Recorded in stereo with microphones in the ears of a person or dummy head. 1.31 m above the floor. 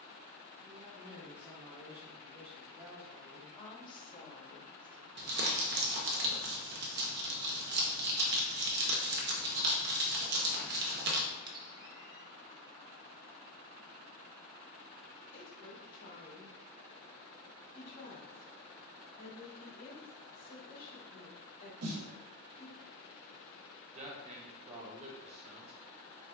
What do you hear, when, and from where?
0.6 s a man speaking: 25° right (ahead or behind), 0.7 m
3.5 s a woman speaking: 25° left (ahead or behind), 0.7 m
5.2 s crumpling: 50° right (ahead or behind), 0.7 m
11.3 s a squeak: 25° right (ahead or behind), 0.6 m
15.3 s a woman speaking: 75° left (ahead or behind), 1.8 m
21.8 s a snare drum: 80° right, 0.6 m
23.9 s a man speaking: 25° right (ahead or behind), 0.5 m